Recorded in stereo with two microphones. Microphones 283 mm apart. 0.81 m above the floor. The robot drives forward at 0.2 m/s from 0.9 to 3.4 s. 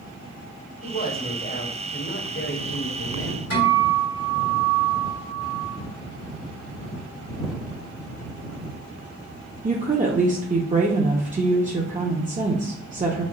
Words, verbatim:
He was, no doubt, and not very keen to win. You could at least be brave enough to use your common sense, said her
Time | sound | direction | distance
0.8 | a woman speaking | 30° left (ahead or behind) | 0.8 m
3.5 | a guitar | 65° left (ahead or behind) | 1.4 m
9.6 | a woman speaking | 25° right (ahead or behind) | 0.5 m